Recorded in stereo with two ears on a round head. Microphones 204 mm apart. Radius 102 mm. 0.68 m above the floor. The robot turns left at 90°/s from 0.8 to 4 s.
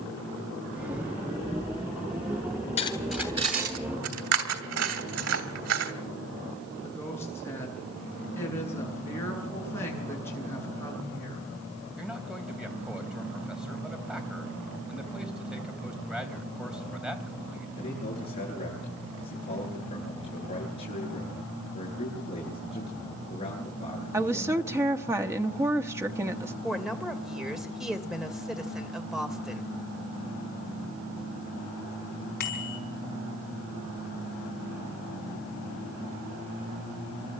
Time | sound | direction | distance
2.8 | cutlery clinking | 30° left (ahead or behind) | 2.5 m
6.8 | a woman speaking | 10° left (ahead or behind) | 8.5 m
12.0 | a man speaking | 5° right (ahead or behind) | 3 m
17.8 | a man speaking | 25° left (ahead or behind) | 10 m
24.1 | a woman speaking | 10° right (ahead or behind) | 1.2 m
26.6 | a woman speaking | centre (ahead or behind) | 2.5 m
32.4 | a bicycle bell | 40° left (ahead or behind) | 4.5 m